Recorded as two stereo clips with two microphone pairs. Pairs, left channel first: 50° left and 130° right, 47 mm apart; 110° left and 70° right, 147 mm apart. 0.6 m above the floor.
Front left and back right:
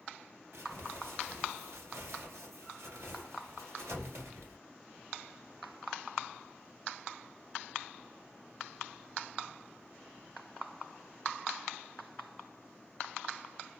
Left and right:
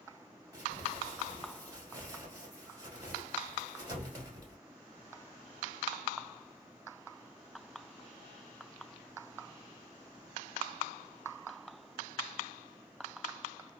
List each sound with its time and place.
0.5 s crumpling: 135° right, 1.7 m